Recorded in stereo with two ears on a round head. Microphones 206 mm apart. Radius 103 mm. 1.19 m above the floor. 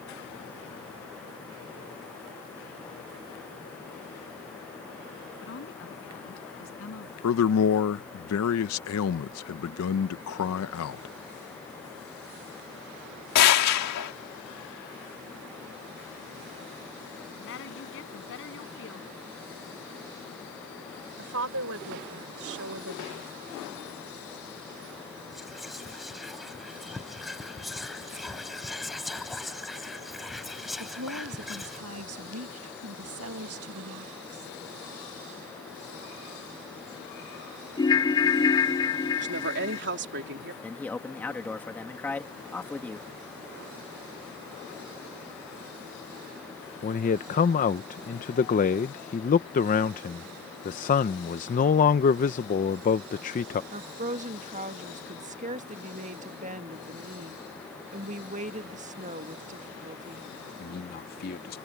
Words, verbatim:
Furthermore, various ailments had begun to cry out. The better you get, the better you'll feel. The Father went with him to show her the way. As news of these plagues reached from the cellars to the attics. There's never any housebreaking here. Then he opened the outer door for them and cried, "Off with you." When he had come out into the glade, he looked around him. The sun was no longer visible above the treetop. Our frozen trousers could scarcely be made to bend at the knee, and we waded the snow with difficulty. You need not fear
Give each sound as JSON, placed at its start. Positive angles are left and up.
{"t": 5.4, "sound": "a woman speaking", "side_deg": 55}
{"t": 7.2, "sound": "a man speaking", "side_deg": 65}
{"t": 13.3, "sound": "a gunshot", "side_deg": 80}
{"t": 17.4, "sound": "a woman speaking", "side_deg": 60}
{"t": 21.2, "sound": "a woman speaking", "side_deg": -65}
{"t": 25.3, "sound": "whispering", "side_deg": 0}
{"t": 30.8, "sound": "a woman speaking", "side_deg": -70}
{"t": 37.8, "sound": "a ringtone", "side_deg": 20}
{"t": 39.1, "sound": "a woman speaking", "side_deg": -50}
{"t": 40.6, "sound": "a man speaking", "side_deg": 10}
{"t": 46.8, "sound": "a man speaking", "side_deg": 35}
{"t": 53.7, "sound": "a woman speaking", "side_deg": -35}
{"t": 60.6, "sound": "a man speaking", "side_deg": 45}